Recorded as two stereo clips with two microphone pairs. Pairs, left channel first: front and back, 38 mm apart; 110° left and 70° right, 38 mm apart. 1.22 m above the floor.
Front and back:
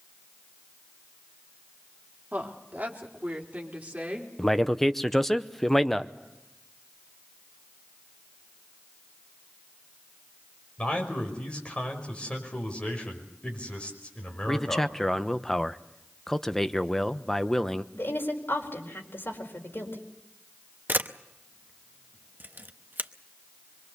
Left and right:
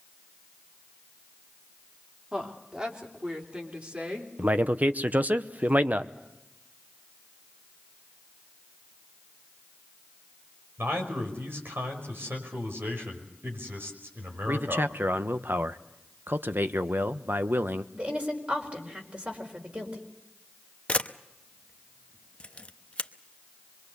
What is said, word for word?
Huh, that's a weird thing to say. It might implicate Sir Joseph, it might not. Neither of these kinds of centralization exists in America. Read the chapter on willpower. Cultivate your will by willing. The innocent often have to suffer for the guilty.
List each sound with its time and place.
2.3 s a woman speaking: 140° right, 3 m; by 4.3 s 125° right, 4.5 m
4.4 s a man speaking: 85° right, 0.8 m
10.8 s a man speaking: 60° right, 5.5 m
14.5 s a man speaking: 85° right, 0.9 m
17.9 s a woman speaking: 15° right, 4.5 m
20.9 s a camera shutter: 160° left, 0.8 m